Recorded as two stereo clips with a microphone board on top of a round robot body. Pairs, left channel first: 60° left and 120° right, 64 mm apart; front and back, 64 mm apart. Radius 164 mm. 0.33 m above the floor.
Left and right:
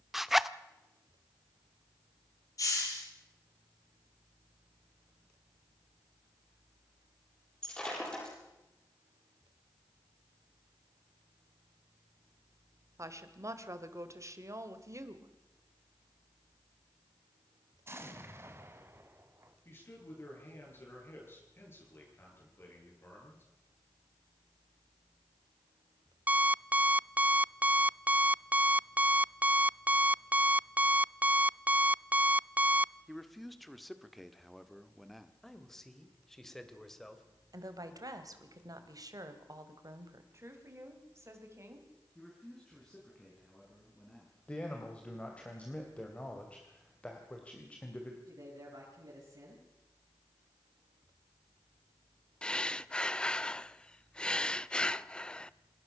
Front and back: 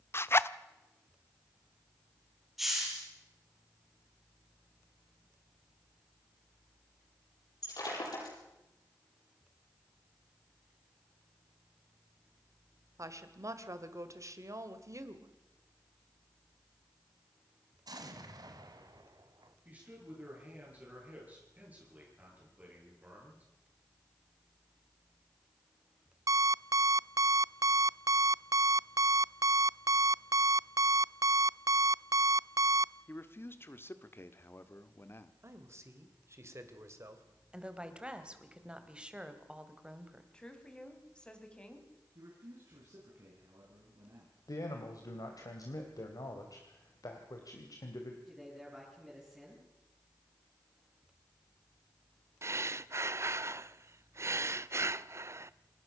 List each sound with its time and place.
0.1 s a zipper: 35° right, 0.8 m
2.6 s a hiss: 95° left, 5 m
7.6 s breaking glass: 15° right, 9 m
13.0 s a woman speaking: 155° right, 2 m
17.9 s an explosion: 170° right, 2 m
19.6 s a man speaking: 115° left, 9.5 m
26.3 s an alarm clock: 175° left, 0.5 m
33.1 s a man speaking: 30° right, 1.8 m
35.4 s a man speaking: 145° left, 3 m
37.5 s a woman speaking: 105° right, 2.5 m
40.3 s a woman speaking: 75° right, 3.5 m
42.1 s a man speaking: 140° left, 6 m
44.5 s a man speaking: 10° right, 3 m
48.3 s a man speaking: 100° right, 8 m
52.4 s breathing: 135° left, 0.6 m